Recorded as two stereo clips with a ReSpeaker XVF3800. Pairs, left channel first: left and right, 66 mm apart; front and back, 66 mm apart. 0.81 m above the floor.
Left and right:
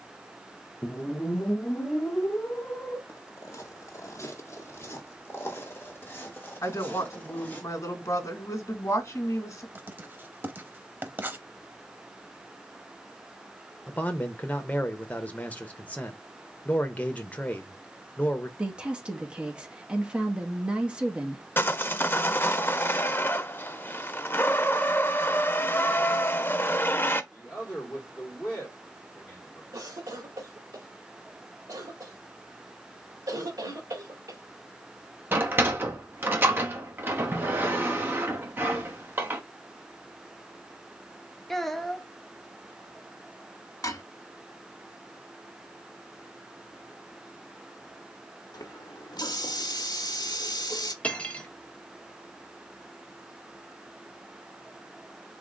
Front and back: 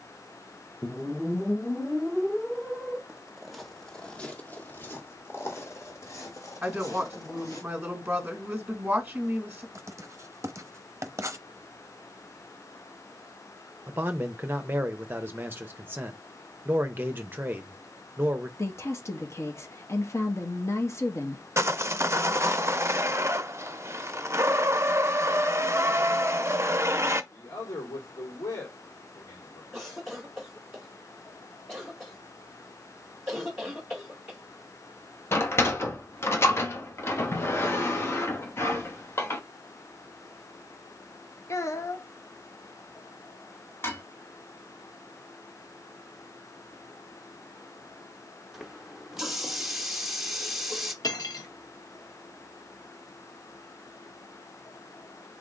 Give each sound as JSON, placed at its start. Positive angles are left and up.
{"t": 0.8, "sound": "a whoosh", "azimuth_deg": 80, "distance_m": 0.8}
{"t": 3.1, "sound": "footsteps", "azimuth_deg": 110, "distance_m": 1.1}
{"t": 6.6, "sound": "a woman speaking", "azimuth_deg": 110, "distance_m": 1.4}
{"t": 9.8, "sound": "writing", "azimuth_deg": -145, "distance_m": 0.7}
{"t": 13.9, "sound": "a man speaking", "azimuth_deg": 140, "distance_m": 0.6}
{"t": 18.6, "sound": "a woman speaking", "azimuth_deg": -20, "distance_m": 1.1}
{"t": 21.6, "sound": "sawing", "azimuth_deg": 140, "distance_m": 0.5}
{"t": 27.3, "sound": "a man speaking", "azimuth_deg": 10, "distance_m": 2.5}
{"t": 29.7, "sound": "a cough", "azimuth_deg": -90, "distance_m": 1.6}
{"t": 35.3, "sound": "a sliding door", "azimuth_deg": -40, "distance_m": 0.9}
{"t": 41.5, "sound": "a child speaking", "azimuth_deg": 5, "distance_m": 0.7}
{"t": 43.8, "sound": "dishes clattering", "azimuth_deg": 50, "distance_m": 1.1}
{"t": 48.5, "sound": "a running tap", "azimuth_deg": 95, "distance_m": 1.0}
{"t": 51.0, "sound": "cutlery clinking", "azimuth_deg": 20, "distance_m": 1.0}